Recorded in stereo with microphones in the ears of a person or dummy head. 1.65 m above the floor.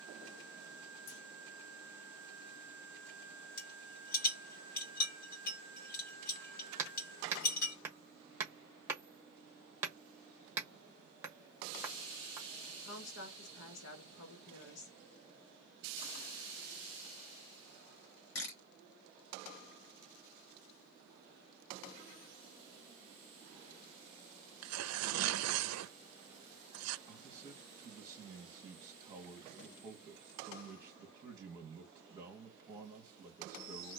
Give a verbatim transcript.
Comstock has passed out of public notice. Opposite to the singing seats towered the pulpit, from which the clergyman looked down upon us like a sparrow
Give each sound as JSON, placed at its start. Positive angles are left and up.
{"t": 1.1, "sound": "a clunk", "side_deg": 55, "distance_m": 1.2}
{"t": 3.6, "sound": "a rattle", "side_deg": 55, "distance_m": 2.0}
{"t": 6.8, "sound": "hammering", "side_deg": -15, "distance_m": 1.3}
{"t": 12.8, "sound": "a woman speaking", "side_deg": 65, "distance_m": 1.9}
{"t": 18.4, "sound": "a camera shutter", "side_deg": 60, "distance_m": 1.6}
{"t": 24.6, "sound": "tearing paper", "side_deg": -75, "distance_m": 0.6}
{"t": 27.1, "sound": "a man speaking", "side_deg": -20, "distance_m": 1.5}